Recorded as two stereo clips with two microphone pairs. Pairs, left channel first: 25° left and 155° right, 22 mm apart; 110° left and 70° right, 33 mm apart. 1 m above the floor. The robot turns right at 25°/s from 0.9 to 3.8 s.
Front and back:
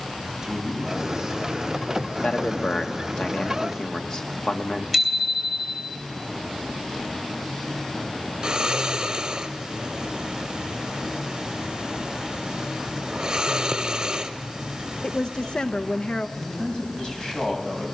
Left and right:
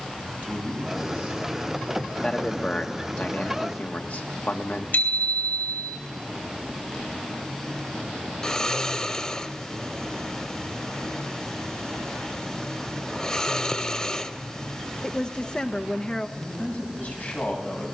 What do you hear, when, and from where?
0.4 s a man speaking: 85° right, 7 m; by 1.4 s 70° right, 7 m
2.2 s a man speaking: 50° left, 1.9 m; by 4.8 s 85° left, 1.9 m
4.9 s a bicycle bell: 115° left, 3.5 m
8.4 s snoring: 165° left, 1.0 m
15.0 s a woman speaking: 55° left, 0.9 m
16.4 s a man speaking: 85° left, 6.5 m